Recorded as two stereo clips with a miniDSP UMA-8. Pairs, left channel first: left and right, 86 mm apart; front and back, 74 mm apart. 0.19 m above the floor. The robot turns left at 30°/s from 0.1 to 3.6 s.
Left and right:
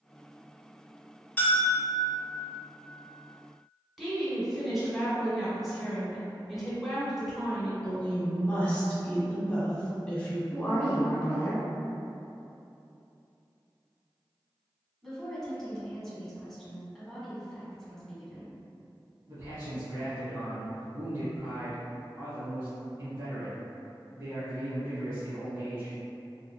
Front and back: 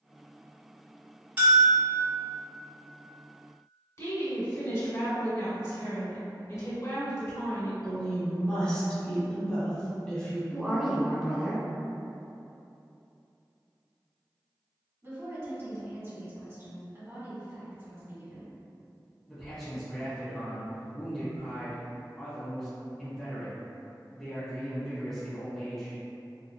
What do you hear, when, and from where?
1.4 s a bell: 135° left, 0.7 m; by 2.0 s 115° left, 0.7 m
4.0 s a woman speaking: straight ahead, 1.7 m
7.8 s a woman speaking: 55° left, 1.6 m
10.5 s a woman speaking: 105° left, 1.0 m
15.0 s a woman speaking: 170° left, 1.3 m
19.3 s a man speaking: 85° right, 1.3 m